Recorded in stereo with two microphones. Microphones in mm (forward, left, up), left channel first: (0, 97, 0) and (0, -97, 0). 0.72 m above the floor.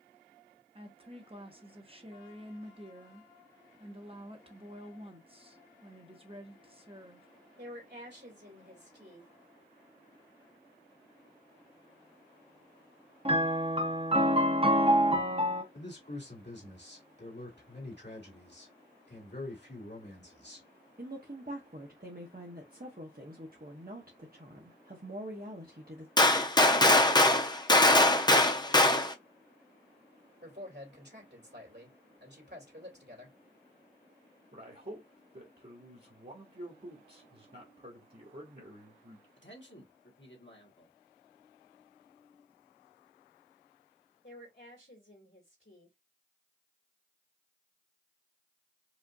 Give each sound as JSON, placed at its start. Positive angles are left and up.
{"t": 0.8, "sound": "a woman speaking", "side_deg": -30, "distance_m": 0.9}
{"t": 7.6, "sound": "a woman speaking", "side_deg": -60, "distance_m": 2.5}
{"t": 13.2, "sound": "a piano", "side_deg": -30, "distance_m": 0.7}
{"t": 15.7, "sound": "a man speaking", "side_deg": 65, "distance_m": 2.5}
{"t": 21.0, "sound": "a woman speaking", "side_deg": -50, "distance_m": 0.9}
{"t": 26.2, "sound": "a gunshot", "side_deg": 20, "distance_m": 0.5}
{"t": 30.4, "sound": "a man speaking", "side_deg": -60, "distance_m": 2.5}
{"t": 34.5, "sound": "a man speaking", "side_deg": -50, "distance_m": 1.3}
{"t": 39.4, "sound": "a man speaking", "side_deg": 70, "distance_m": 1.6}
{"t": 44.2, "sound": "a woman speaking", "side_deg": 70, "distance_m": 2.0}